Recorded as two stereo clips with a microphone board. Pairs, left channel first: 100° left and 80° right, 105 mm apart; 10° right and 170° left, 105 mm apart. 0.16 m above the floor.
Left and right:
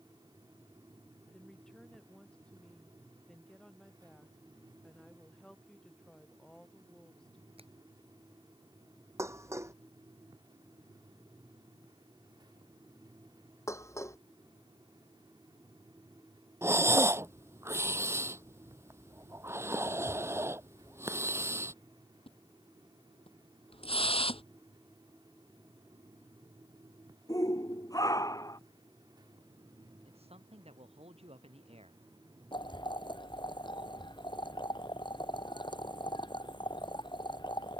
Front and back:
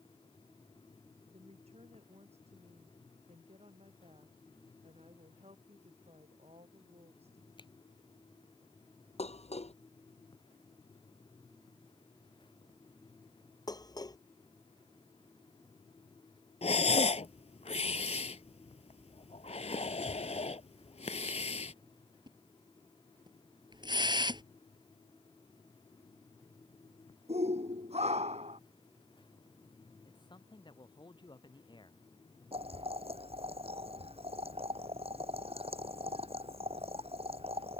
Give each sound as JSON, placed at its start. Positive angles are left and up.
{"t": 1.3, "sound": "a woman speaking", "azimuth_deg": -175}
{"t": 7.6, "sound": "a finger snap", "azimuth_deg": -55}
{"t": 9.2, "sound": "dishes clattering", "azimuth_deg": -15}
{"t": 13.7, "sound": "dishes clattering", "azimuth_deg": 40}
{"t": 16.6, "sound": "breathing", "azimuth_deg": -15}
{"t": 22.3, "sound": "a splash", "azimuth_deg": 125}
{"t": 27.3, "sound": "a shout", "azimuth_deg": 160}
{"t": 30.1, "sound": "a man speaking", "azimuth_deg": -55}
{"t": 32.5, "sound": "boiling", "azimuth_deg": 145}